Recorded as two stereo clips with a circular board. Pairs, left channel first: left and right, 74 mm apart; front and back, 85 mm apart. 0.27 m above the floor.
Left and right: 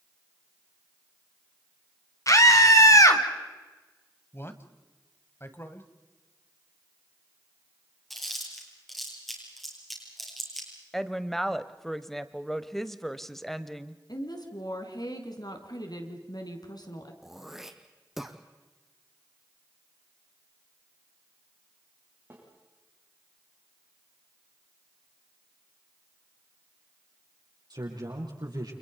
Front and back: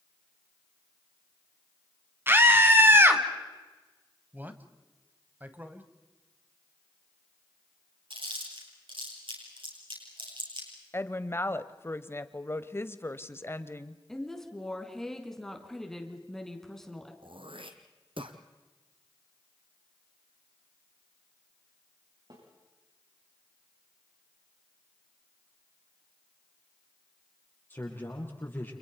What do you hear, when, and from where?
2.3 s a scream: 120° left, 2.5 m
4.3 s a man speaking: 120° left, 1.9 m
8.1 s chewing: straight behind, 7 m
10.9 s a woman speaking: 5° left, 1.1 m
14.1 s a woman speaking: 85° left, 3 m
17.2 s throat clearing: 175° right, 1.9 m
22.3 s a snare drum: 150° right, 9.5 m
27.7 s a man speaking: 70° right, 7.5 m